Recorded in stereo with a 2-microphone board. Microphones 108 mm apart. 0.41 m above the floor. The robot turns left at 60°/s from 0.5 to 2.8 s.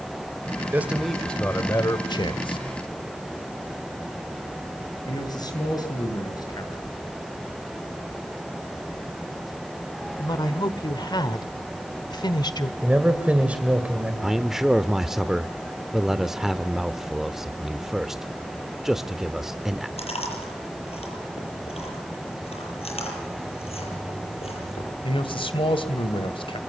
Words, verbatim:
Destiny is not a matter of chance. It was the smallest movement ever. But I hope you had finished your... Never finish milking them. I am sure of my supper, but let us have a mouthful of something first, just to give us an... You know, it's the smallest movement of his cat.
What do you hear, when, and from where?
0.7 s a man speaking: 155° right, 1.9 m; by 2.6 s 95° left, 1.9 m
5.0 s a man speaking: 40° left (ahead or behind), 6 m
10.2 s a woman speaking: 40° left (ahead or behind), 1.3 m
12.8 s a man speaking: 10° right (ahead or behind), 1.9 m
14.2 s a man speaking: 5° right (ahead or behind), 0.8 m
20.0 s chewing: 65° left (ahead or behind), 7.5 m
25.0 s a man speaking: 55° left (ahead or behind), 2.5 m